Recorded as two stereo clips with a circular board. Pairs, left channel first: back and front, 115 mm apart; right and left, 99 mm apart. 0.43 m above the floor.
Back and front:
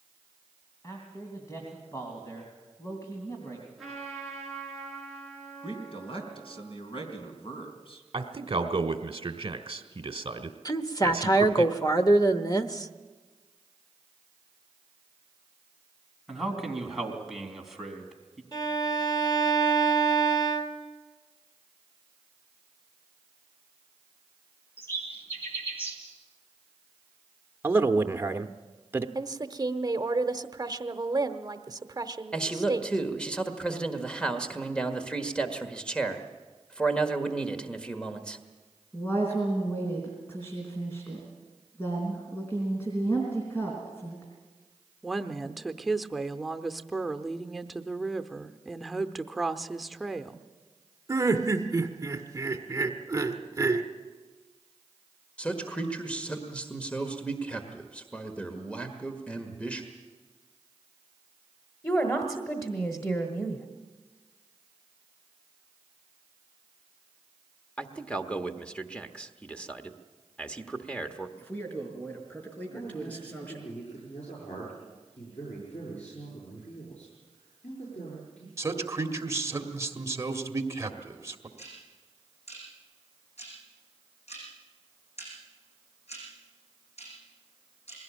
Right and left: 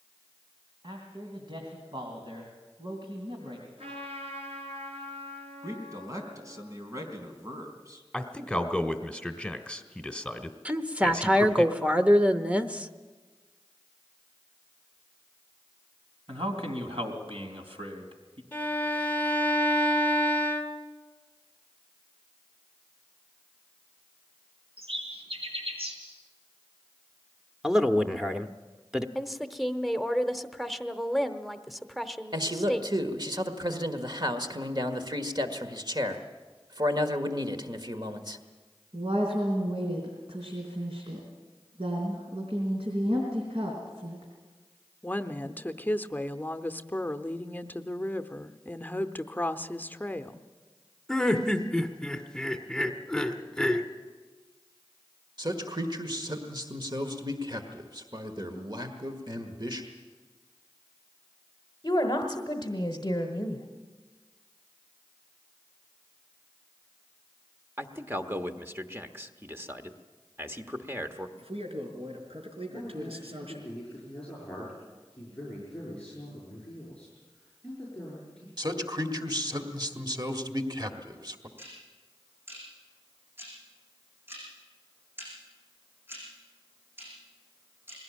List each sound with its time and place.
0.8 s a man speaking: 120° left, 3 m
3.8 s a trumpet: 90° left, 6 m
5.6 s a man speaking: 145° left, 3.5 m
8.1 s a man speaking: straight ahead, 1.2 m
10.7 s a woman speaking: 160° left, 1.0 m
16.3 s a man speaking: 90° left, 3.5 m
18.5 s a violin: 150° right, 1.6 m
24.8 s a bird: 110° left, 6.5 m
27.6 s a man speaking: 15° left, 0.7 m
29.1 s a woman speaking: straight ahead, 0.9 m
32.3 s a man speaking: 100° left, 1.5 m
38.9 s a woman speaking: 110° left, 4 m
45.0 s a woman speaking: 90° right, 0.7 m
51.1 s laughter: 15° right, 1.4 m
55.4 s a man speaking: 105° left, 1.5 m
61.8 s a woman speaking: 125° right, 1.5 m
67.8 s a man speaking: 115° left, 1.2 m
71.4 s a man speaking: 105° left, 4.5 m
72.7 s a man speaking: 170° right, 6.5 m
78.6 s a man speaking: 60° left, 1.9 m
81.6 s ticking: 160° left, 7.5 m